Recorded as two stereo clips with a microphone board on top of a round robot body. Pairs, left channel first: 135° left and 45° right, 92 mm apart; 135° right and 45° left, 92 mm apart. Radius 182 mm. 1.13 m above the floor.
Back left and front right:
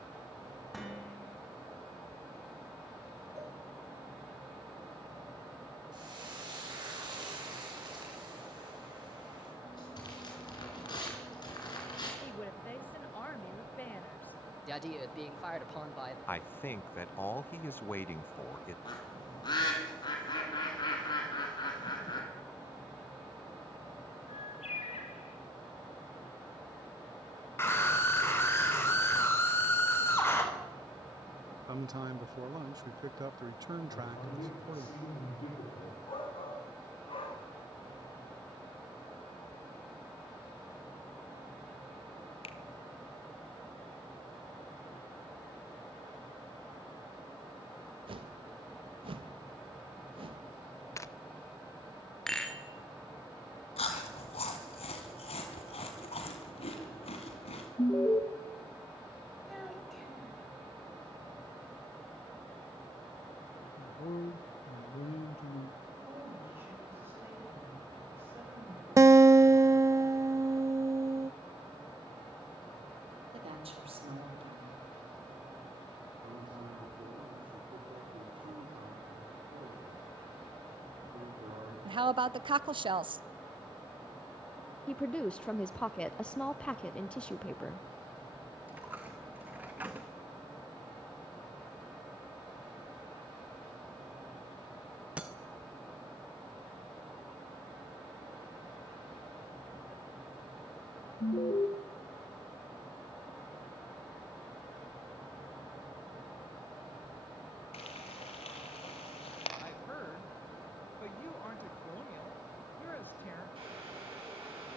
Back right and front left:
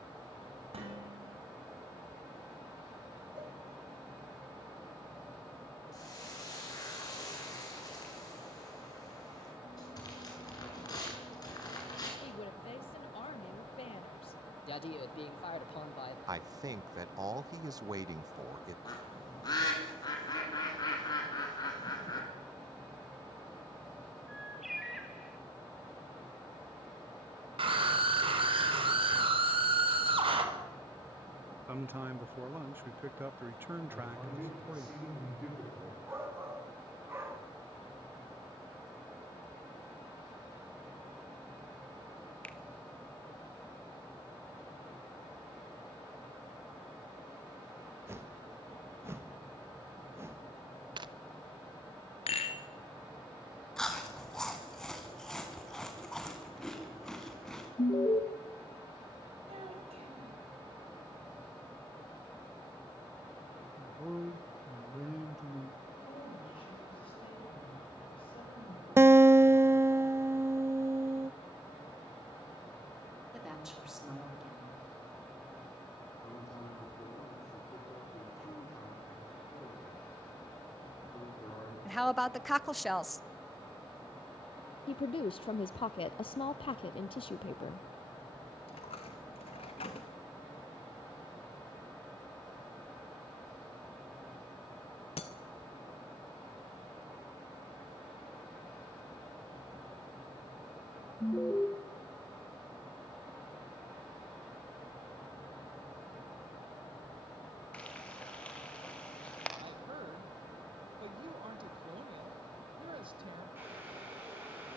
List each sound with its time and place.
0.7 s dishes clattering: 45° left, 6 m
3.4 s a cowbell: 10° left, 1.1 m
5.9 s frying: 85° right, 6.5 m
9.6 s tearing paper: 175° left, 6 m
12.2 s a woman speaking: 155° right, 1.0 m
14.7 s a man speaking: 140° right, 1.0 m
16.3 s a man speaking: 75° left, 0.7 m
18.9 s a bird: straight behind, 4 m
24.3 s a bird: 135° left, 3 m
27.6 s a scream: 70° left, 4.5 m
31.7 s a man speaking: 15° right, 0.8 m
33.9 s a man speaking: 125° left, 3.5 m
36.1 s a shout: 110° left, 3.5 m
42.4 s a finger snap: 150° left, 1.1 m
48.1 s a whoosh: 20° right, 1.3 m
51.0 s tearing paper: 80° left, 0.8 m
52.3 s a rattle: 140° right, 0.8 m
53.8 s chewing: 140° left, 2 m
57.8 s an alarm: 165° right, 1.9 m
59.5 s a child speaking: 45° left, 4.5 m
63.8 s a man speaking: 130° left, 0.9 m
65.9 s a woman speaking: 110° right, 8 m
69.0 s a guitar: 5° right, 0.5 m
73.3 s a woman speaking: 40° right, 4 m
76.2 s a man speaking: 75° right, 4 m
81.8 s a woman speaking: 45° right, 0.7 m
84.9 s a woman speaking: 145° right, 0.5 m
88.7 s a dropped coin: 120° right, 0.5 m
95.2 s breaking glass: 125° right, 0.5 m
101.2 s an alarm: 150° left, 0.9 m
107.7 s frying: 150° left, 1.4 m
109.6 s a woman speaking: 65° left, 1.8 m
113.5 s boiling: 20° right, 9.5 m